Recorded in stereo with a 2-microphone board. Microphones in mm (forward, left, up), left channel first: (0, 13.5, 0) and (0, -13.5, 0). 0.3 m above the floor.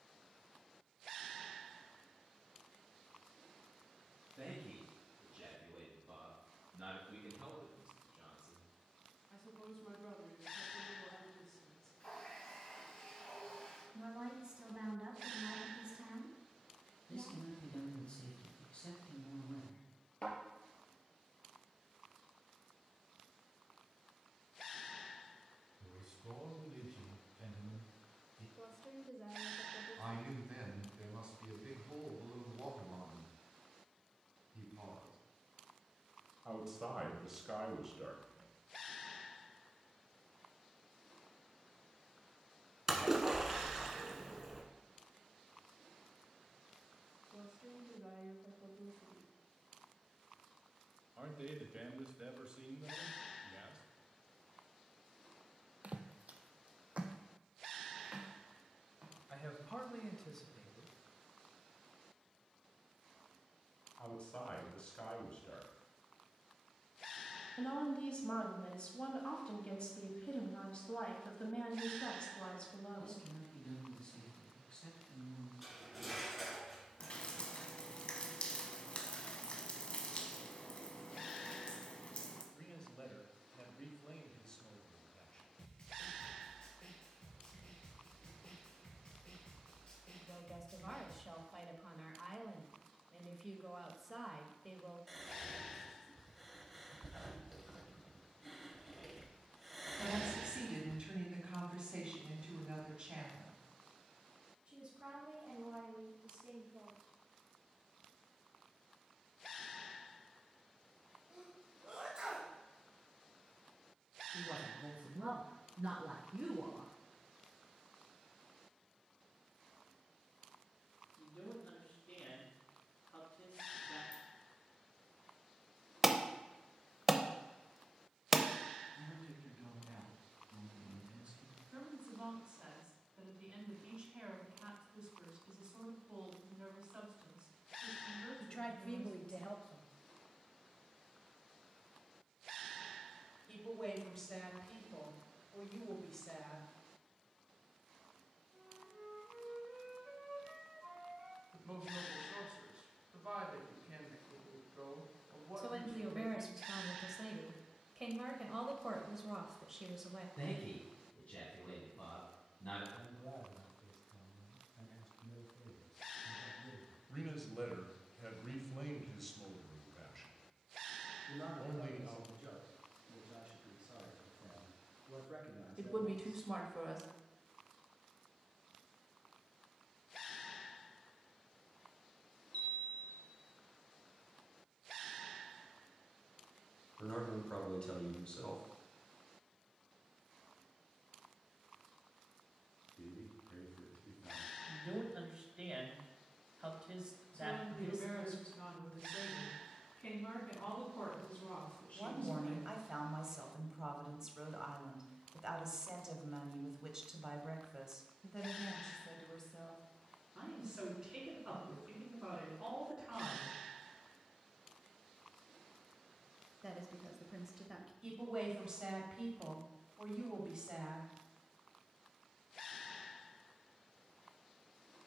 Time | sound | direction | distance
4.4 | a man speaking | 45° right (ahead or behind) | 1.7 m
9.3 | a woman speaking | 15° left (ahead or behind) | 2.5 m
12.0 | a running tap | 45° left (ahead or behind) | 2.5 m
13.9 | a woman speaking | 45° right (ahead or behind) | 1.8 m
17.1 | a man speaking | 40° left (ahead or behind) | 1.6 m
20.2 | a thud | 55° left (ahead or behind) | 2.5 m
25.8 | a man speaking | 20° right (ahead or behind) | 1.5 m
28.6 | a woman speaking | 10° left (ahead or behind) | 0.9 m
30.0 | a man speaking | 50° right (ahead or behind) | 1.8 m
36.5 | a man speaking | 15° right (ahead or behind) | 1.1 m
42.9 | a splash | 15° right (ahead or behind) | 1.2 m
47.3 | a woman speaking | 30° right (ahead or behind) | 1.5 m
51.2 | a man speaking | 40° right (ahead or behind) | 1.1 m
55.8 | footsteps | 65° right (ahead or behind) | 0.5 m
59.3 | a man speaking | 15° left (ahead or behind) | 1.0 m
64.0 | a man speaking | 45° left (ahead or behind) | 1.6 m
67.6 | a woman speaking | 50° left (ahead or behind) | 1.5 m
73.0 | a man speaking | 35° left (ahead or behind) | 2.5 m
75.6 | cutlery clinking | centre (ahead or behind) | 2 m
77.0 | dripping | 50° left (ahead or behind) | 0.9 m
82.5 | a man speaking | 30° left (ahead or behind) | 1.0 m
85.6 | a snare drum | 35° left (ahead or behind) | 2 m
90.2 | a woman speaking | 10° right (ahead or behind) | 0.9 m
95.1 | whispering | 5° right (ahead or behind) | 1.2 m
100.0 | a woman speaking | 50° right (ahead or behind) | 1.6 m
104.7 | a woman speaking | 55° right (ahead or behind) | 3.5 m
111.3 | a sneeze | 35° right (ahead or behind) | 1.5 m
114.3 | a woman speaking | 60° right (ahead or behind) | 3 m
121.2 | a man speaking | 60° left (ahead or behind) | 2.5 m
124.1 | a ringtone | 75° right (ahead or behind) | 2.5 m
126.0 | an alarm | 10° right (ahead or behind) | 0.6 m
128.9 | a man speaking | 50° right (ahead or behind) | 1.8 m
131.7 | a woman speaking | 45° right (ahead or behind) | 2 m
138.4 | a woman speaking | 35° left (ahead or behind) | 1.0 m
143.5 | a woman speaking | 15° left (ahead or behind) | 1.4 m
148.5 | a flute | 20° right (ahead or behind) | 2 m
151.5 | a woman speaking | 45° right (ahead or behind) | 1.7 m
155.6 | a woman speaking | 15° right (ahead or behind) | 1.0 m
160.4 | a man speaking | 60° left (ahead or behind) | 2.5 m
162.9 | a man speaking | 10° left (ahead or behind) | 1.4 m
167.1 | a man speaking | 5° left (ahead or behind) | 1.1 m
171.3 | a man speaking | 60° right (ahead or behind) | 3 m
175.8 | a woman speaking | 15° right (ahead or behind) | 0.9 m
182.5 | a chime | 70° left (ahead or behind) | 3 m
187.0 | a man speaking | 40° left (ahead or behind) | 1.7 m
193.0 | a man speaking | 55° left (ahead or behind) | 2 m
194.7 | a man speaking | 35° right (ahead or behind) | 1.5 m
197.3 | a woman speaking | 60° left (ahead or behind) | 3 m
201.9 | a woman speaking | 25° right (ahead or behind) | 1.1 m
208.2 | a woman speaking | 25° left (ahead or behind) | 1.6 m
210.3 | a woman speaking | 25° right (ahead or behind) | 3.5 m
216.6 | a woman speaking | 15° right (ahead or behind) | 1.1 m
218.0 | a woman speaking | 30° right (ahead or behind) | 1.2 m